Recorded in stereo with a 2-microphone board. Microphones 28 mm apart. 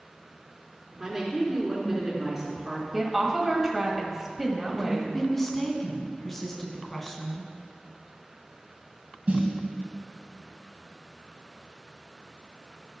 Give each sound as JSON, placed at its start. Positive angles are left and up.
{"t": 0.9, "sound": "a woman speaking", "side_deg": -15, "distance_m": 3.5}
{"t": 2.9, "sound": "a woman speaking", "side_deg": -5, "distance_m": 1.7}
{"t": 4.7, "sound": "a woman speaking", "side_deg": 15, "distance_m": 3.0}
{"t": 9.3, "sound": "a snare drum", "side_deg": -50, "distance_m": 3.0}